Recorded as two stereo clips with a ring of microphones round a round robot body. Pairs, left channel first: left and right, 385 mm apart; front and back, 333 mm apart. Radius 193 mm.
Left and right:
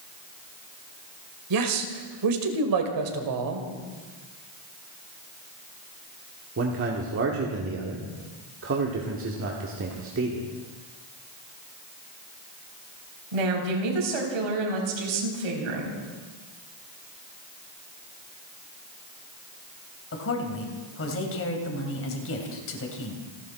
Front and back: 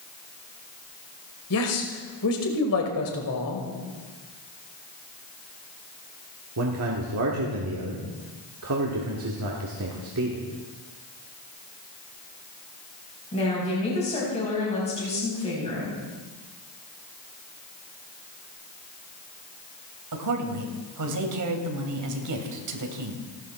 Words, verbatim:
Yes, which did you like best of all? One kind is larger than the other. Color difference is not distinctly stated. Now give me the circular and let's do some figuring. Accordingly, Jose carried the money as a gift to the king.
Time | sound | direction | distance
1.5 | a man speaking | 50° right | 2.5 m
6.6 | a man speaking | 140° right | 1.7 m
13.3 | a woman speaking | 75° right | 4.5 m
20.1 | a man speaking | 145° left | 3 m